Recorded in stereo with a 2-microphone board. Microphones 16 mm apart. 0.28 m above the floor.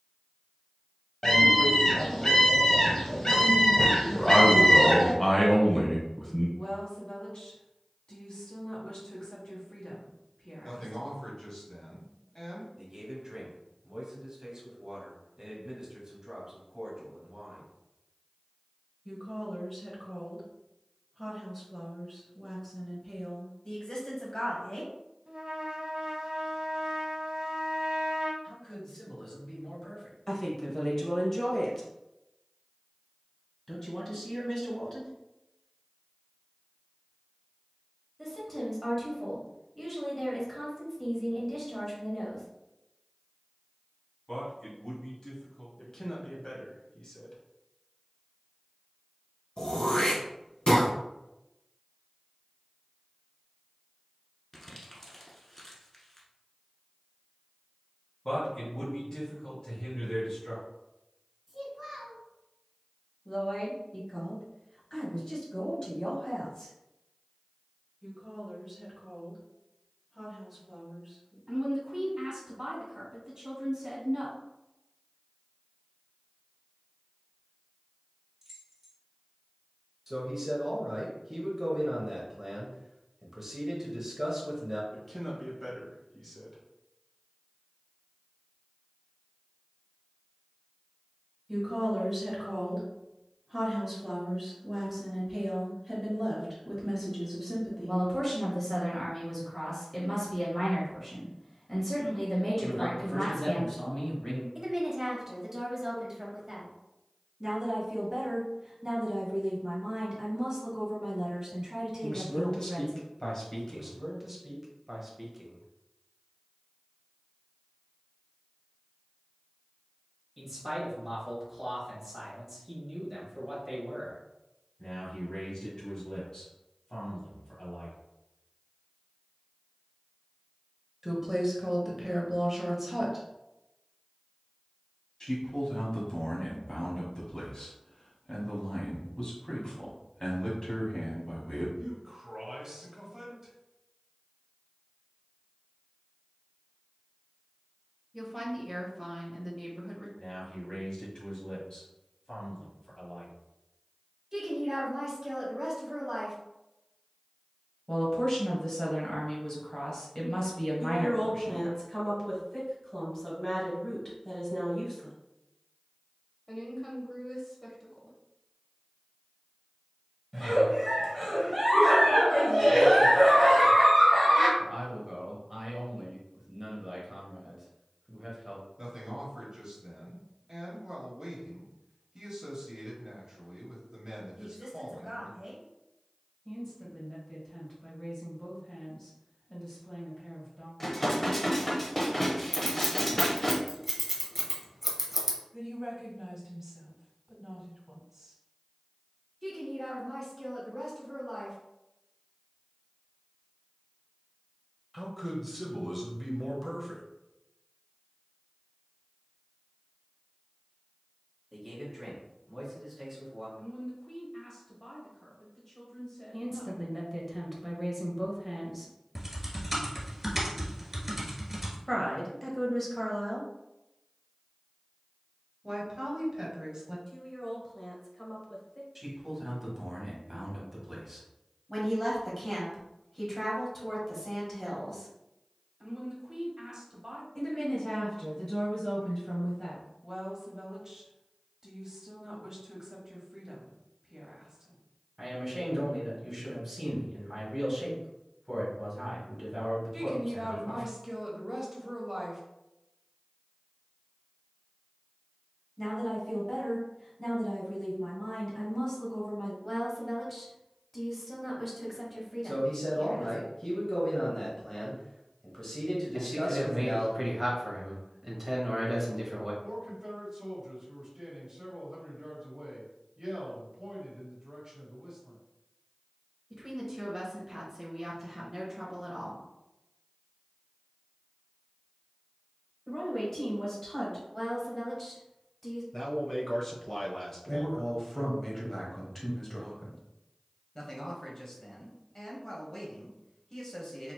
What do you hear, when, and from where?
1.2 s a scream: 35° left (ahead or behind), 1.1 m
4.1 s a man speaking: 15° left (ahead or behind), 0.9 m
6.6 s a woman speaking: 60° left (ahead or behind), 2 m
10.6 s a man speaking: 35° left (ahead or behind), 1.6 m
12.8 s a man speaking: 35° right (ahead or behind), 1.5 m
19.1 s a woman speaking: 15° left (ahead or behind), 1.1 m
23.6 s a woman speaking: 45° left (ahead or behind), 1.4 m
25.3 s a trumpet: 55° right (ahead or behind), 0.7 m
28.4 s a man speaking: 35° left (ahead or behind), 1.9 m
30.3 s a woman speaking: 25° left (ahead or behind), 1.1 m
33.7 s a man speaking: 30° left (ahead or behind), 2.0 m
38.2 s a woman speaking: 5° left (ahead or behind), 1.4 m
44.3 s a man speaking: 40° left (ahead or behind), 2 m
45.8 s a man speaking: 45° left (ahead or behind), 1.4 m
49.6 s throat clearing: 65° left (ahead or behind), 1.3 m
54.5 s crumpling: 20° left (ahead or behind), 1.0 m
58.2 s a man speaking: 50° left (ahead or behind), 1.4 m
61.5 s a child speaking: 5° left (ahead or behind), 1.5 m
63.2 s a woman speaking: 45° left (ahead or behind), 2 m
68.0 s a woman speaking: centre (ahead or behind), 1.6 m
71.5 s a woman speaking: 35° right (ahead or behind), 1.8 m
78.4 s keys jangling: 20° right (ahead or behind), 1.3 m
80.1 s a man speaking: 20° right (ahead or behind), 0.9 m
84.9 s a man speaking: 15° left (ahead or behind), 1.7 m
91.5 s a woman speaking: 10° right (ahead or behind), 1.6 m
97.9 s a woman speaking: 5° left (ahead or behind), 1.5 m
102.6 s a man speaking: 35° left (ahead or behind), 1.8 m
104.5 s a woman speaking: 30° right (ahead or behind), 1.2 m
107.4 s a woman speaking: 35° right (ahead or behind), 1.8 m
112.0 s a man speaking: 40° left (ahead or behind), 1.2 m
113.7 s a man speaking: 10° right (ahead or behind), 0.9 m
120.4 s a man speaking: 5° right (ahead or behind), 1.2 m
124.8 s a man speaking: 50° left (ahead or behind), 1.6 m
131.0 s a woman speaking: 20° right (ahead or behind), 0.9 m
135.2 s a man speaking: 50° left (ahead or behind), 1.7 m
141.8 s a man speaking: 30° right (ahead or behind), 1.3 m
148.1 s a woman speaking: 5° left (ahead or behind), 0.9 m
150.2 s a man speaking: 45° left (ahead or behind), 1.5 m
154.3 s a woman speaking: 30° right (ahead or behind), 1.7 m
157.9 s a woman speaking: 40° left (ahead or behind), 1.3 m
160.8 s a woman speaking: 25° left (ahead or behind), 1.6 m
166.5 s a woman speaking: 15° left (ahead or behind), 1.0 m
170.3 s a giggle: 15° left (ahead or behind), 1.3 m
174.6 s a man speaking: 20° right (ahead or behind), 1.0 m
178.8 s a man speaking: 35° right (ahead or behind), 1.1 m
184.4 s a woman speaking: 40° right (ahead or behind), 1.4 m
186.4 s a woman speaking: 25° left (ahead or behind), 1.6 m
190.8 s dishes clattering: 15° left (ahead or behind), 0.8 m
192.5 s scissors: 15° right (ahead or behind), 0.8 m
195.5 s a woman speaking: 25° right (ahead or behind), 2.0 m
199.4 s a woman speaking: 15° left (ahead or behind), 1.4 m
204.9 s a man speaking: centre (ahead or behind), 1.0 m
211.5 s a man speaking: 10° right (ahead or behind), 1.6 m
213.6 s a woman speaking: 25° left (ahead or behind), 1.1 m
216.3 s a woman speaking: 5° right (ahead or behind), 0.9 m
219.2 s typing on a keyboard: 10° right (ahead or behind), 1.2 m
221.9 s a woman speaking: 10° left (ahead or behind), 1.0 m
225.6 s a woman speaking: 40° right (ahead or behind), 1.2 m
227.1 s a woman speaking: 20° left (ahead or behind), 0.9 m
228.9 s a man speaking: 5° right (ahead or behind), 1.3 m
231.7 s a woman speaking: 15° left (ahead or behind), 1.5 m
235.8 s a woman speaking: 40° right (ahead or behind), 1.2 m
237.3 s a woman speaking: 45° left (ahead or behind), 1.5 m
240.0 s a woman speaking: 25° right (ahead or behind), 1.1 m
245.2 s a man speaking: 5° left (ahead or behind), 1.5 m
249.9 s a woman speaking: 20° right (ahead or behind), 1.0 m
255.8 s a woman speaking: 35° left (ahead or behind), 1.9 m
259.6 s a woman speaking: centre (ahead or behind), 1.2 m
262.4 s a man speaking: 25° left (ahead or behind), 1.1 m
266.1 s a man speaking: 10° right (ahead or behind), 1.2 m
269.6 s a man speaking: 20° right (ahead or behind), 1.4 m
276.5 s a woman speaking: 10° right (ahead or behind), 0.9 m
282.9 s a woman speaking: 30° left (ahead or behind), 1.5 m
284.3 s a woman speaking: 10° left (ahead or behind), 1.2 m
285.9 s a man speaking: 25° left (ahead or behind), 0.9 m
287.5 s a man speaking: 20° left (ahead or behind), 1.1 m
290.8 s a man speaking: 35° left (ahead or behind), 1.1 m